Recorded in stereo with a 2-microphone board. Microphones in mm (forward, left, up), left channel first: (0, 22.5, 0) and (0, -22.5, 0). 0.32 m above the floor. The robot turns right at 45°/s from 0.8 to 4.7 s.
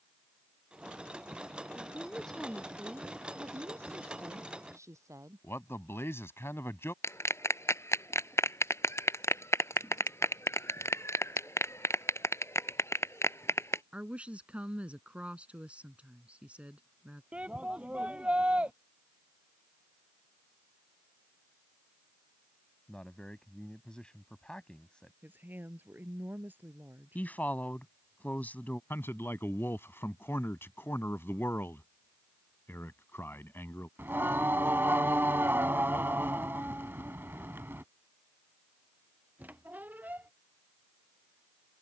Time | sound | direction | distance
1.7 | a woman speaking | 145° left | ?
5.4 | a man speaking | 55° left (ahead or behind) | ?
7.0 | a clap | 65° left (ahead or behind) | ?
13.9 | a woman speaking | 25° right (ahead or behind) | ?
17.3 | a shout | 25° right (ahead or behind) | ?
22.9 | a man speaking | 20° left (ahead or behind) | ?
25.2 | a woman speaking | 40° right (ahead or behind) | ?
27.1 | a woman speaking | 35° left (ahead or behind) | ?
28.9 | a man speaking | 50° left (ahead or behind) | ?
34.0 | singing | 50° right (ahead or behind) | ?
39.4 | a squeak | 35° right (ahead or behind) | ?